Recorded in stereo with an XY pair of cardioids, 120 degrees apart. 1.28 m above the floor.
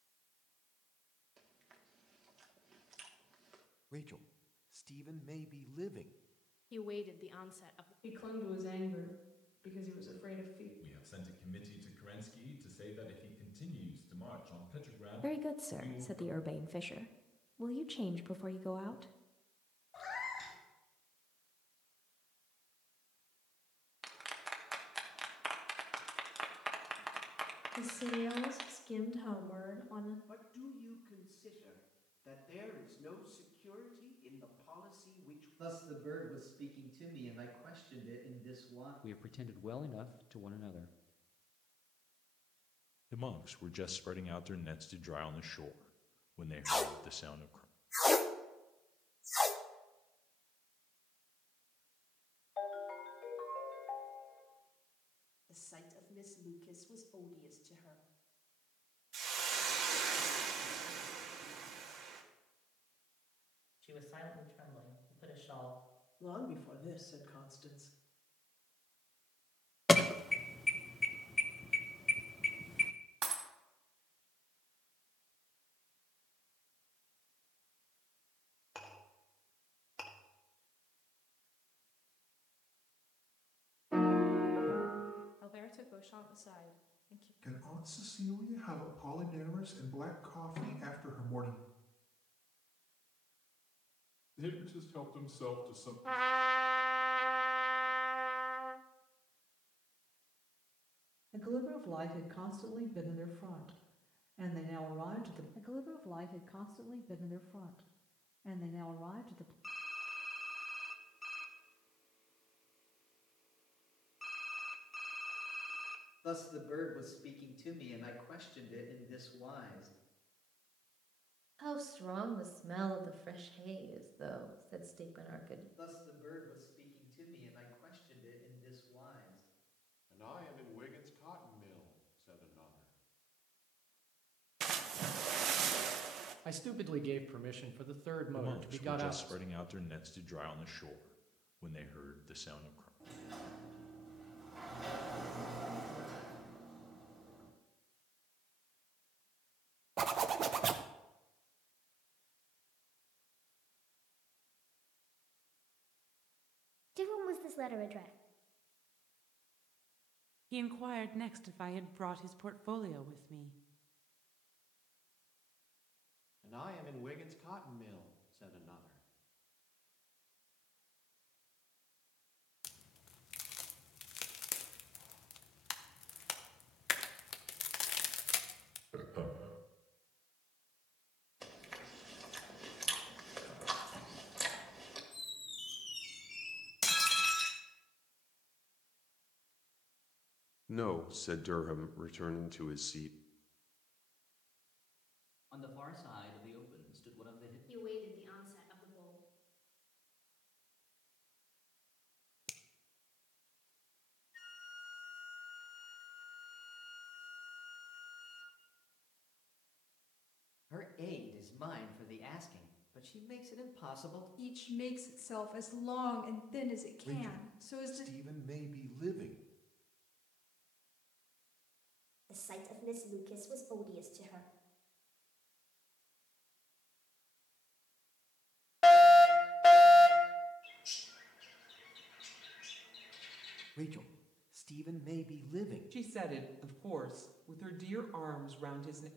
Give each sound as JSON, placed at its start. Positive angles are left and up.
{"t": 1.4, "sound": "chewing", "azimuth_deg": -40, "distance_m": 1.4}
{"t": 3.9, "sound": "a man speaking", "azimuth_deg": 0, "distance_m": 0.6}
{"t": 6.7, "sound": "a woman speaking", "azimuth_deg": 35, "distance_m": 0.8}
{"t": 8.0, "sound": "a woman speaking", "azimuth_deg": 70, "distance_m": 4.5}
{"t": 10.8, "sound": "a man speaking", "azimuth_deg": 40, "distance_m": 5.0}
{"t": 15.2, "sound": "a woman speaking", "azimuth_deg": 5, "distance_m": 0.7}
{"t": 19.9, "sound": "a cat meowing", "azimuth_deg": 50, "distance_m": 4.5}
{"t": 24.0, "sound": "a clap", "azimuth_deg": -10, "distance_m": 1.1}
{"t": 27.8, "sound": "a woman speaking", "azimuth_deg": 25, "distance_m": 2.0}
{"t": 30.3, "sound": "a man speaking", "azimuth_deg": 40, "distance_m": 2.5}
{"t": 35.6, "sound": "a man speaking", "azimuth_deg": -55, "distance_m": 2.5}
{"t": 39.0, "sound": "a man speaking", "azimuth_deg": 50, "distance_m": 0.5}
{"t": 43.1, "sound": "a man speaking", "azimuth_deg": 45, "distance_m": 0.5}
{"t": 46.6, "sound": "tape being pulled", "azimuth_deg": 20, "distance_m": 0.6}
{"t": 52.6, "sound": "a ringtone", "azimuth_deg": 55, "distance_m": 4.5}
{"t": 55.5, "sound": "a woman speaking", "azimuth_deg": 30, "distance_m": 2.0}
{"t": 59.1, "sound": "a hiss", "azimuth_deg": -65, "distance_m": 1.5}
{"t": 63.8, "sound": "a man speaking", "azimuth_deg": 65, "distance_m": 4.5}
{"t": 66.2, "sound": "a woman speaking", "azimuth_deg": 50, "distance_m": 3.0}
{"t": 69.9, "sound": "an alarm", "azimuth_deg": 15, "distance_m": 0.8}
{"t": 73.2, "sound": "breaking glass", "azimuth_deg": -50, "distance_m": 2.5}
{"t": 78.8, "sound": "a clink", "azimuth_deg": 20, "distance_m": 1.5}
{"t": 83.9, "sound": "a piano", "azimuth_deg": -10, "distance_m": 1.7}
{"t": 85.4, "sound": "a woman speaking", "azimuth_deg": 65, "distance_m": 1.2}
{"t": 87.4, "sound": "a man speaking", "azimuth_deg": 20, "distance_m": 2.5}
{"t": 90.6, "sound": "a snare drum", "azimuth_deg": 40, "distance_m": 4.5}
{"t": 94.4, "sound": "a man speaking", "azimuth_deg": 45, "distance_m": 3.0}
{"t": 96.0, "sound": "a trumpet", "azimuth_deg": -10, "distance_m": 0.6}
{"t": 101.3, "sound": "a woman speaking", "azimuth_deg": -35, "distance_m": 1.8}
{"t": 105.5, "sound": "a woman speaking", "azimuth_deg": 10, "distance_m": 0.8}
{"t": 109.6, "sound": "typing on a keyboard", "azimuth_deg": 10, "distance_m": 1.2}
{"t": 116.2, "sound": "a man speaking", "azimuth_deg": 70, "distance_m": 3.0}
{"t": 121.6, "sound": "a woman speaking", "azimuth_deg": -45, "distance_m": 1.3}
{"t": 125.8, "sound": "a man speaking", "azimuth_deg": 50, "distance_m": 4.0}
{"t": 130.1, "sound": "a man speaking", "azimuth_deg": 55, "distance_m": 2.0}
{"t": 134.6, "sound": "a splash", "azimuth_deg": -60, "distance_m": 0.9}
{"t": 136.4, "sound": "a man speaking", "azimuth_deg": -65, "distance_m": 1.1}
{"t": 138.3, "sound": "a man speaking", "azimuth_deg": 10, "distance_m": 0.9}
{"t": 143.0, "sound": "a sliding door", "azimuth_deg": -20, "distance_m": 2.0}
{"t": 150.0, "sound": "a zipper", "azimuth_deg": -45, "distance_m": 0.8}
{"t": 157.0, "sound": "a woman speaking", "azimuth_deg": -60, "distance_m": 0.8}
{"t": 160.5, "sound": "a woman speaking", "azimuth_deg": -55, "distance_m": 0.6}
{"t": 166.4, "sound": "a man speaking", "azimuth_deg": 20, "distance_m": 1.7}
{"t": 172.6, "sound": "a crack", "azimuth_deg": 55, "distance_m": 0.7}
{"t": 178.9, "sound": "laughter", "azimuth_deg": -55, "distance_m": 1.2}
{"t": 181.4, "sound": "chewing", "azimuth_deg": -15, "distance_m": 1.9}
{"t": 185.1, "sound": "a squeak", "azimuth_deg": 25, "distance_m": 1.7}
{"t": 186.8, "sound": "dishes clattering", "azimuth_deg": 10, "distance_m": 0.9}
{"t": 190.7, "sound": "a man speaking", "azimuth_deg": 30, "distance_m": 0.6}
{"t": 195.5, "sound": "a man speaking", "azimuth_deg": 45, "distance_m": 3.5}
{"t": 197.7, "sound": "a woman speaking", "azimuth_deg": 55, "distance_m": 4.0}
{"t": 202.5, "sound": "a finger snap", "azimuth_deg": 25, "distance_m": 0.5}
{"t": 204.3, "sound": "a flute", "azimuth_deg": 45, "distance_m": 5.0}
{"t": 210.7, "sound": "a man speaking", "azimuth_deg": 65, "distance_m": 1.3}
{"t": 214.4, "sound": "a woman speaking", "azimuth_deg": 55, "distance_m": 1.2}
{"t": 217.1, "sound": "a man speaking", "azimuth_deg": -30, "distance_m": 1.5}
{"t": 222.3, "sound": "a woman speaking", "azimuth_deg": -50, "distance_m": 2.0}
{"t": 228.8, "sound": "a fire alarm", "azimuth_deg": 35, "distance_m": 2.5}
{"t": 230.6, "sound": "a bird", "azimuth_deg": 55, "distance_m": 3.5}
{"t": 233.8, "sound": "a man speaking", "azimuth_deg": -10, "distance_m": 1.2}
{"t": 235.9, "sound": "a woman speaking", "azimuth_deg": -35, "distance_m": 1.6}